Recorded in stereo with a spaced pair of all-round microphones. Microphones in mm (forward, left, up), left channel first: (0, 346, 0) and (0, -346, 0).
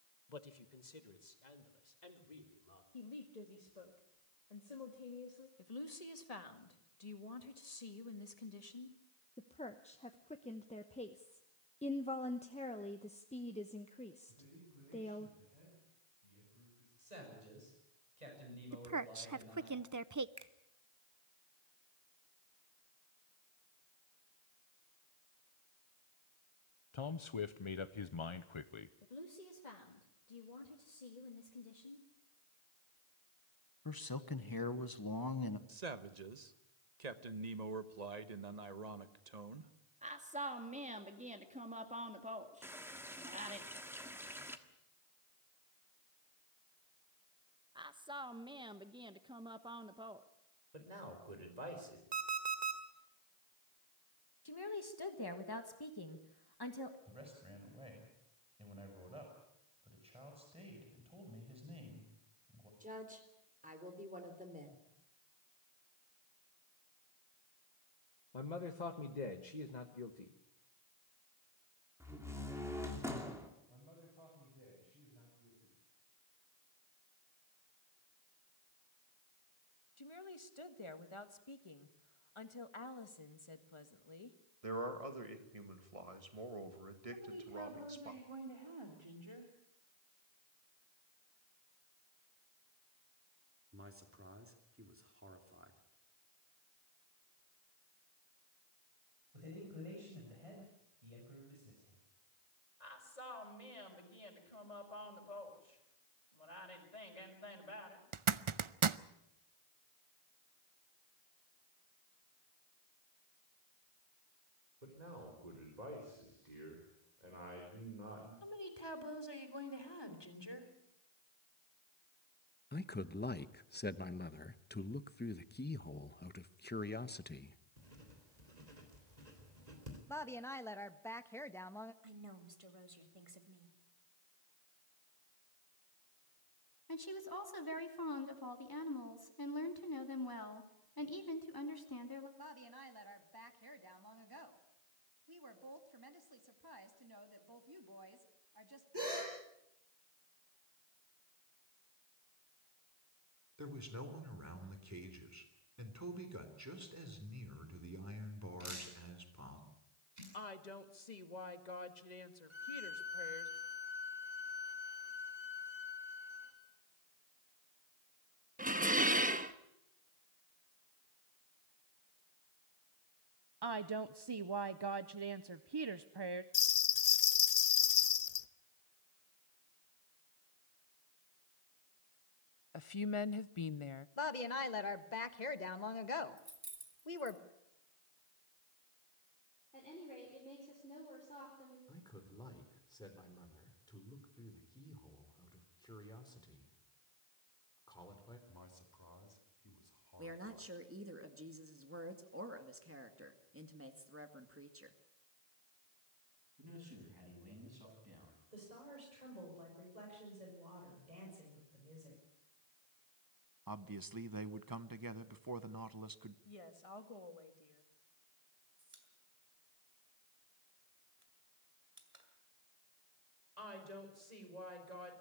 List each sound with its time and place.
0.3 s a man speaking: 80° left, 1.4 m; by 2.8 s 85° left, 4 m
2.9 s a woman speaking: 65° left (ahead or behind), 1.9 m
5.6 s a woman speaking: 60° left (ahead or behind), 2 m
9.4 s a woman speaking: 10° left (ahead or behind), 0.9 m
14.3 s a man speaking: 85° right, 8 m
17.0 s a man speaking: 70° right (ahead or behind), 8 m
18.7 s a woman speaking: 30° right (ahead or behind), 0.6 m
20.4 s a finger snap: 35° right (ahead or behind), 1.2 m
26.9 s a man speaking: 45° left (ahead or behind), 0.8 m
29.0 s a woman speaking: 85° left, 2 m
33.9 s a man speaking: 30° left (ahead or behind), 1.3 m
35.7 s a man speaking: 70° right (ahead or behind), 1.3 m
40.0 s a woman speaking: 10° right (ahead or behind), 2.5 m
42.6 s a running tap: 5° right (ahead or behind), 1.4 m
47.8 s a woman speaking: 5° right (ahead or behind), 0.9 m
50.7 s a man speaking: 70° right (ahead or behind), 3.5 m
52.1 s an alarm clock: 75° right (ahead or behind), 2 m
54.5 s a woman speaking: 35° left (ahead or behind), 1.5 m
57.0 s a man speaking: 10° right (ahead or behind), 5.5 m
62.8 s a woman speaking: 10° right (ahead or behind), 3.5 m
68.3 s a man speaking: 85° left, 1.5 m
72.0 s a door slam: 5° right (ahead or behind), 3 m
73.7 s a man speaking: 40° right (ahead or behind), 7.5 m
80.0 s a woman speaking: 45° left (ahead or behind), 1.6 m
84.6 s a man speaking: 55° right (ahead or behind), 2 m
87.1 s a woman speaking: 45° right (ahead or behind), 3 m
93.7 s a man speaking: 20° right (ahead or behind), 3 m
99.3 s a man speaking: 50° right (ahead or behind), 5.5 m
102.8 s a woman speaking: 70° left (ahead or behind), 5.5 m
108.1 s a zipper: 50° right (ahead or behind), 0.6 m
114.8 s a man speaking: 80° right, 4 m
118.4 s a woman speaking: 35° left (ahead or behind), 3 m
122.7 s a man speaking: 15° left (ahead or behind), 0.8 m
127.8 s writing: 70° right (ahead or behind), 3.5 m
130.1 s a woman speaking: 5° left (ahead or behind), 1.0 m
132.0 s a woman speaking: 50° right (ahead or behind), 2.5 m
136.9 s a woman speaking: 30° left (ahead or behind), 2.5 m
142.4 s a woman speaking: 30° right (ahead or behind), 2.5 m
148.9 s a gasp: 35° right (ahead or behind), 8 m
153.6 s a man speaking: 25° right (ahead or behind), 3.5 m
158.6 s dripping: 80° right, 7.5 m
160.3 s a woman speaking: 80° left, 1.7 m
162.5 s a violin: 45° right (ahead or behind), 2.5 m
168.6 s dishes clattering: 10° right (ahead or behind), 1.0 m
173.6 s a woman speaking: 40° right (ahead or behind), 0.7 m
176.5 s a bell: 70° left (ahead or behind), 0.6 m
182.7 s a woman speaking: 50° left (ahead or behind), 0.8 m
184.2 s a woman speaking: 80° left, 1.5 m
186.4 s keys jangling: 30° right (ahead or behind), 1.7 m
189.7 s a woman speaking: 10° left (ahead or behind), 5 m
191.9 s a man speaking: 5° left (ahead or behind), 4.5 m
198.5 s a man speaking: 30° left (ahead or behind), 3.5 m
200.2 s a woman speaking: 20° right (ahead or behind), 2 m
206.6 s a man speaking: 35° right (ahead or behind), 9 m
208.5 s a woman speaking: 85° right, 7 m
213.7 s a man speaking: 30° right (ahead or behind), 0.9 m
216.4 s a woman speaking: 50° left (ahead or behind), 2 m
218.8 s a pop: 55° right (ahead or behind), 2.5 m
223.6 s a woman speaking: 70° right (ahead or behind), 5.5 m